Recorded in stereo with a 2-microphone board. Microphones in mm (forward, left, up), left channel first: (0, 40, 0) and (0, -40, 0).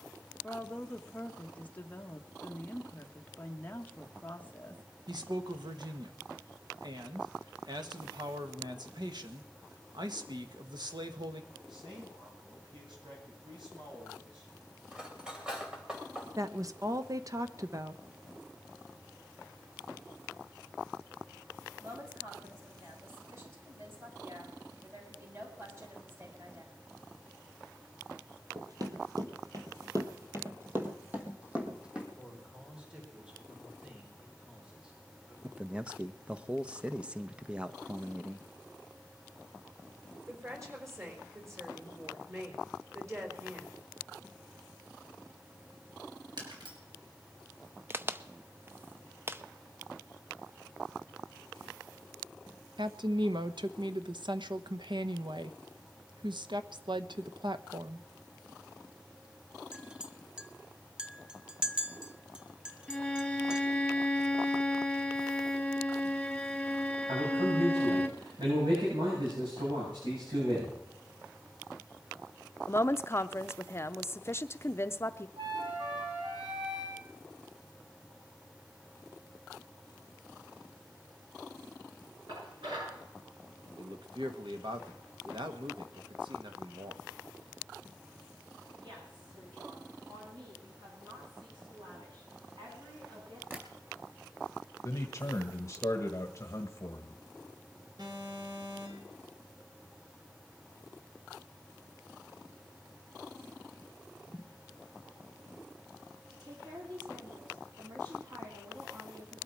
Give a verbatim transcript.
For although the perfect is developed in the imperfect by natural process. He spoke of Virginia, and, as to the power of emancipation, I speak of the slaveholding. Same he extracted three small orders. That was all they talked about. Moment's confidence with him was sufficient to convince Maquia that there could be no question of mistaken identity. For Nevsky, the whole city seemed to be out culminating. The French have a saying concerning mort main, the dead hand. Captain Nemo took me to the central companionway, whose steps led to the platform. I will come here tonight, and will make it my business to watch these two men. A moment's conference with him was sufficient to convince Lapierre. He looked fearfully about him. Without moving, he could see nothing more. Yes, Sir John, on me you have not ceased to lavish every bit. Then he turned and started out to hunt for him. Take care of these men. The merchant hired a little army of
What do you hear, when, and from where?
0.4 s a woman speaking: 20° left (ahead or behind), 1.3 m
5.1 s a man speaking: 60° right (ahead or behind), 1.6 m
11.5 s a man speaking: 75° right (ahead or behind), 9 m
14.9 s cutlery clinking: 10° right (ahead or behind), 3 m
16.4 s a woman speaking: 45° right (ahead or behind), 0.9 m
21.8 s a woman speaking: 35° right (ahead or behind), 6.5 m
28.6 s running footsteps: 50° right (ahead or behind), 1.9 m; by 32.1 s 10° right (ahead or behind), 3 m
32.2 s a man speaking: 15° right (ahead or behind), 4 m
35.4 s a man speaking: 10° right (ahead or behind), 0.9 m
40.3 s a woman speaking: 35° right (ahead or behind), 4.5 m
46.4 s breaking glass: 65° right (ahead or behind), 4.5 m
47.9 s a crack: 25° right (ahead or behind), 0.7 m
52.8 s a woman speaking: 70° right (ahead or behind), 0.9 m
59.7 s a clink: 10° right (ahead or behind), 0.7 m
62.9 s a violin: 5° left (ahead or behind), 1.2 m
67.1 s a man speaking: 85° right, 9 m
72.7 s a woman speaking: 35° left (ahead or behind), 0.6 m
75.4 s a flute: 70° right (ahead or behind), 3 m
82.3 s dishes clattering: 85° right, 10 m
83.8 s a man speaking: 75° right (ahead or behind), 1.6 m
88.8 s a woman speaking: 75° right (ahead or behind), 9.5 m
93.5 s tapping: 25° right (ahead or behind), 4 m
94.8 s a man speaking: 40° left (ahead or behind), 1.5 m
98.0 s an alarm: 55° right (ahead or behind), 4 m
104.3 s a thud: 10° left (ahead or behind), 3.5 m
106.3 s a woman speaking: 60° right (ahead or behind), 3.5 m